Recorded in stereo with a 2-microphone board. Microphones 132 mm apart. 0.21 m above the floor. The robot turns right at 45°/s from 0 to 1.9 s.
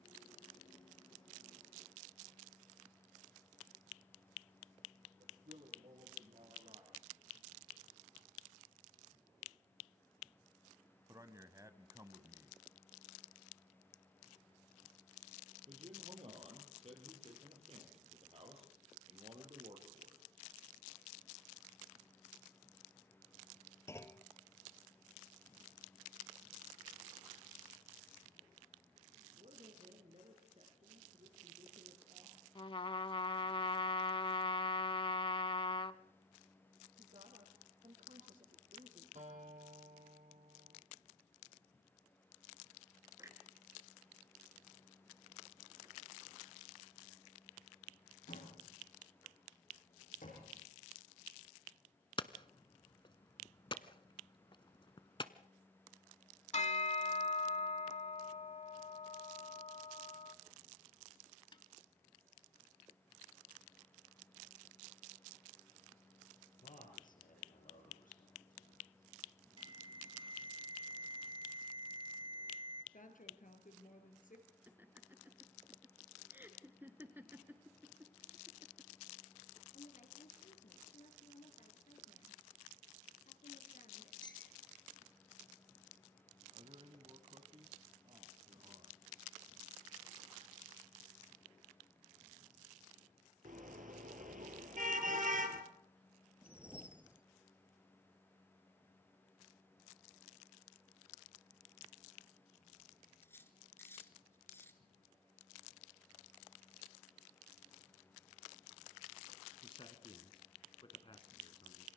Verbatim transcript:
Put on your hat and come with me. But Jim hung on, said he'd taken a fancy to the house and wanted to work for it. Were there then no exceptions to this condition of awe? He got up, unconscious of his baby. Sancho counted more than six. Are there any more cookies? Oh, there are. He sat at the end with the passengers on each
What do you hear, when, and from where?
5.2 s a man speaking: 60° right (ahead or behind), 7 m
11.1 s a man speaking: 25° right (ahead or behind), 1.1 m
15.7 s a man speaking: 50° right (ahead or behind), 5 m
23.9 s a clunk: 20° left (ahead or behind), 0.7 m
29.3 s a man speaking: 50° right (ahead or behind), 3.5 m
32.5 s a trumpet: 40° left (ahead or behind), 0.6 m
37.0 s a woman speaking: 65° right (ahead or behind), 9 m
39.1 s a guitar: 60° right (ahead or behind), 3.5 m
43.2 s a clunk: 20° right (ahead or behind), 2.5 m
48.3 s a door slam: 70° left (ahead or behind), 8 m
52.2 s hammering: 35° left (ahead or behind), 0.8 m
56.5 s a bell: 55° left (ahead or behind), 0.7 m
61.5 s a snare drum: 35° left (ahead or behind), 1.0 m
66.6 s a man speaking: 75° left (ahead or behind), 6.5 m
69.6 s an alarm: 40° right (ahead or behind), 1.1 m
72.9 s a woman speaking: 70° left (ahead or behind), 3.5 m
74.7 s laughter: 15° right (ahead or behind), 2.5 m
79.7 s a woman speaking: 65° left (ahead or behind), 3.5 m
84.2 s dishes clattering: 35° left (ahead or behind), 5.5 m
86.5 s a man speaking: 45° right (ahead or behind), 1.7 m
93.5 s a car horn: 75° right (ahead or behind), 2 m
96.4 s a whoosh: 10° right (ahead or behind), 0.8 m
103.2 s cutlery clinking: 15° left (ahead or behind), 1.6 m
109.6 s a man speaking: 35° left (ahead or behind), 2.0 m